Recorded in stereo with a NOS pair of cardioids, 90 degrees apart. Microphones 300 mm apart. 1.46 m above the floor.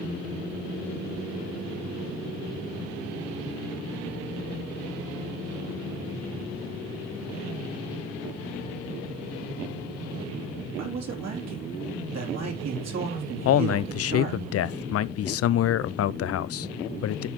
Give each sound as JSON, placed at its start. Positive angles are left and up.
{"t": 10.8, "sound": "a man speaking", "azimuth_deg": -60, "distance_m": 3.5}
{"t": 13.4, "sound": "a man speaking", "azimuth_deg": 55, "distance_m": 0.5}